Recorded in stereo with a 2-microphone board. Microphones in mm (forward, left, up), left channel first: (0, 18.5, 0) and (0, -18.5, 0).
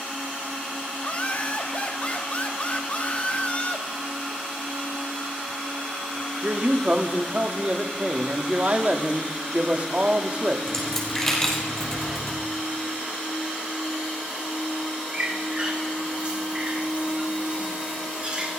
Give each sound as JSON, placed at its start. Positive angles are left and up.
{"t": 1.0, "sound": "laughter", "side_deg": 40, "distance_m": 1.4}
{"t": 6.4, "sound": "a man speaking", "side_deg": -40, "distance_m": 1.3}
{"t": 10.7, "sound": "a dropped coin", "side_deg": 15, "distance_m": 3.5}
{"t": 15.1, "sound": "a squeak", "side_deg": -30, "distance_m": 5.5}